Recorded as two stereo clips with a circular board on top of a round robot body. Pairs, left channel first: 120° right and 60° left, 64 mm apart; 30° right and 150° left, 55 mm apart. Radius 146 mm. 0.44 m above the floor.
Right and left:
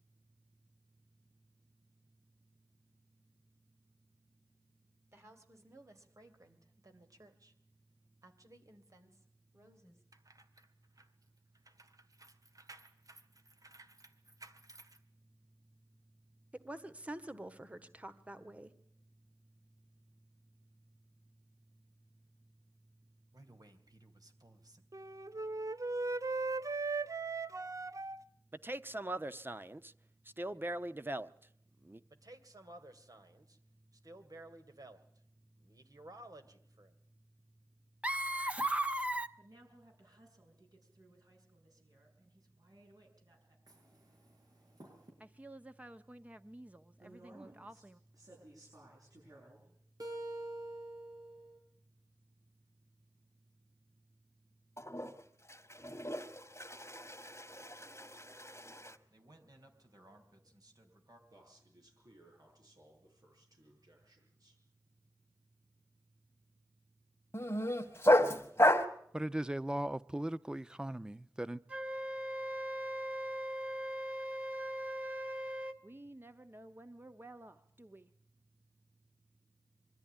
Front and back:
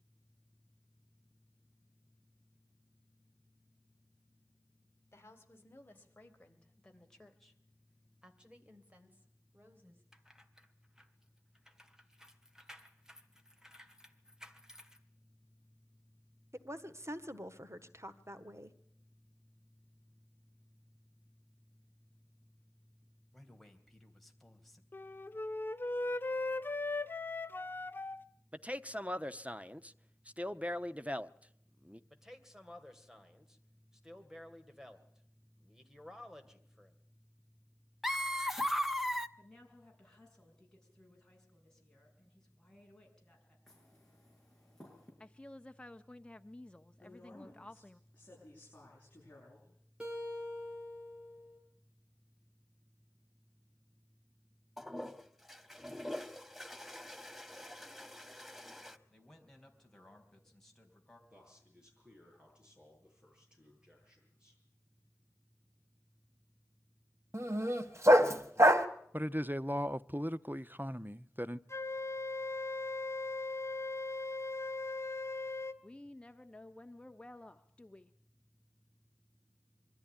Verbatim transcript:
The house was no less fragrant than the church. After the incense, roses. It wasn't sensible for her to talk that way. Right away, Peter was full of sympathy. But take some other science, still barely developed. Me- but take some other science, still barely developed. Meteorology, for But now he'll have to hustle if he gets through with high school this year, and he's wide awake to that fact. I feel as if I was going to have measles. The Everything Romans, looked awfully... said these spies to Harold. They went in up to their armpits and stood regardless. Thus, it is clear how to solve the first two objections. But it is a law of political economy that... In- We never know when we're well off, do we?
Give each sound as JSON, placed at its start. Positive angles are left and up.
{"t": 5.1, "sound": "a woman speaking", "azimuth_deg": 15, "distance_m": 4.5}
{"t": 10.1, "sound": "keys jangling", "azimuth_deg": 75, "distance_m": 1.7}
{"t": 16.5, "sound": "a woman speaking", "azimuth_deg": 125, "distance_m": 1.6}
{"t": 23.3, "sound": "a man speaking", "azimuth_deg": 60, "distance_m": 3.0}
{"t": 24.9, "sound": "a flute", "azimuth_deg": 25, "distance_m": 0.7}
{"t": 28.5, "sound": "a man speaking", "azimuth_deg": 95, "distance_m": 1.1}
{"t": 32.1, "sound": "a man speaking", "azimuth_deg": 70, "distance_m": 2.5}
{"t": 38.0, "sound": "laughter", "azimuth_deg": 75, "distance_m": 1.3}
{"t": 39.4, "sound": "a woman speaking", "azimuth_deg": 50, "distance_m": 6.5}
{"t": 43.7, "sound": "knocking", "azimuth_deg": 50, "distance_m": 6.5}
{"t": 45.2, "sound": "a woman speaking", "azimuth_deg": 20, "distance_m": 1.1}
{"t": 47.0, "sound": "a woman speaking", "azimuth_deg": 35, "distance_m": 8.0}
{"t": 50.0, "sound": "a guitar", "azimuth_deg": 80, "distance_m": 5.5}
{"t": 54.8, "sound": "a toilet flushing", "azimuth_deg": -130, "distance_m": 1.8}
{"t": 59.1, "sound": "a man speaking", "azimuth_deg": 55, "distance_m": 4.5}
{"t": 61.3, "sound": "a man speaking", "azimuth_deg": 75, "distance_m": 9.5}
{"t": 67.3, "sound": "a dog barking", "azimuth_deg": -175, "distance_m": 1.6}
{"t": 69.1, "sound": "a man speaking", "azimuth_deg": 130, "distance_m": 0.8}
{"t": 71.7, "sound": "a flute", "azimuth_deg": -5, "distance_m": 1.7}
{"t": 75.8, "sound": "a woman speaking", "azimuth_deg": 30, "distance_m": 1.2}